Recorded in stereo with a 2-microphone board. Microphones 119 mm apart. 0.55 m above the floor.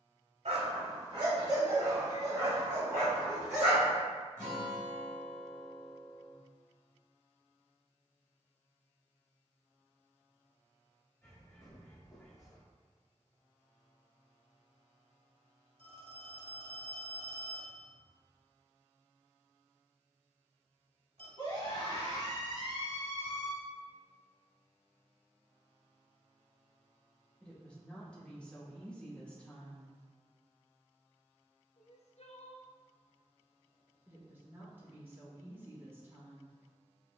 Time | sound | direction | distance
0.5 | a dog barking | 65° right (ahead or behind) | 1.2 m
4.4 | a guitar | 25° right (ahead or behind) | 1.7 m
11.2 | a bird | 25° left (ahead or behind) | 1.6 m
15.8 | a phone ringing | 55° right (ahead or behind) | 1.4 m
21.4 | a scream | 40° left (ahead or behind) | 1.5 m
27.4 | a woman speaking | 10° left (ahead or behind) | 1.2 m
31.8 | crying | 70° left (ahead or behind) | 0.6 m
34.0 | a woman speaking | 20° right (ahead or behind) | 1.4 m